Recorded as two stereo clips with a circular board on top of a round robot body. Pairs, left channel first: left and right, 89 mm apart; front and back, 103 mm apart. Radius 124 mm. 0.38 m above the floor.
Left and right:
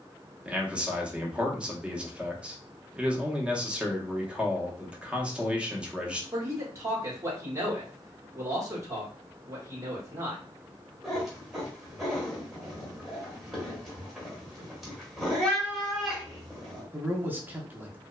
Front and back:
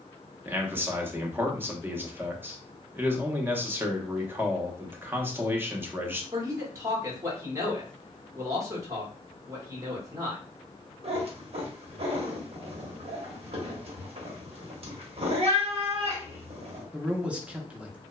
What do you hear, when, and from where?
0.5 s a man speaking: 145° right, 0.8 m
6.3 s a man speaking: 130° right, 1.5 m
11.0 s a cat meowing: straight behind, 1.1 m
16.9 s a man speaking: 120° right, 0.8 m